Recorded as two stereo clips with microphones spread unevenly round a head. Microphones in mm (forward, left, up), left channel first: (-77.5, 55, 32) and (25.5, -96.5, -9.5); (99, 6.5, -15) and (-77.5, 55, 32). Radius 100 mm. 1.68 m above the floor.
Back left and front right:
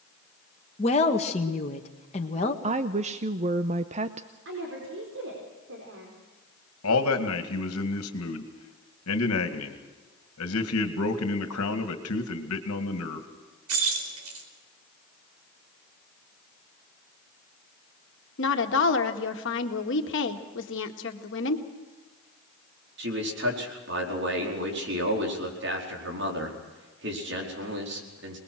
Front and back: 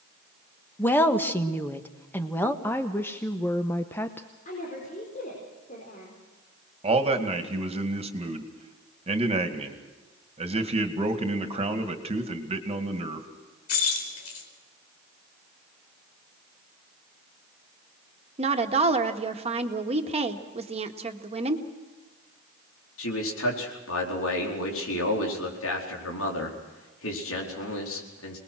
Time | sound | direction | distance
0.8 | a woman speaking | 65° left | 1.7 m
2.6 | a woman speaking | 110° right | 0.7 m
4.5 | a woman speaking | 75° right | 4.5 m
6.8 | a man speaking | 105° left | 2.5 m
13.7 | keys jangling | 35° right | 4.5 m
18.4 | a woman speaking | 115° left | 1.9 m
23.0 | a man speaking | 20° right | 4.5 m